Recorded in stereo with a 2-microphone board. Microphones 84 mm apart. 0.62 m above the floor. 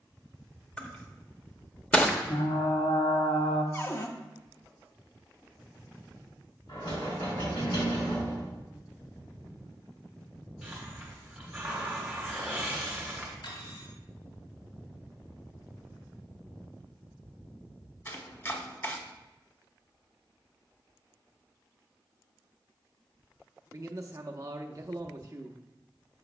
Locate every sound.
0.8 s crushing: 20° left (ahead or behind), 0.9 m
2.3 s frying: 65° left (ahead or behind), 0.8 m
3.7 s a cupboard door: 35° left (ahead or behind), 0.7 m
6.7 s knocking: 55° left (ahead or behind), 3.5 m
10.6 s a hiss: 5° right (ahead or behind), 1.7 m
13.4 s cutlery clinking: 65° left (ahead or behind), 2.5 m
18.1 s chopping: 30° left (ahead or behind), 1.0 m
23.7 s a man speaking: 40° right (ahead or behind), 0.6 m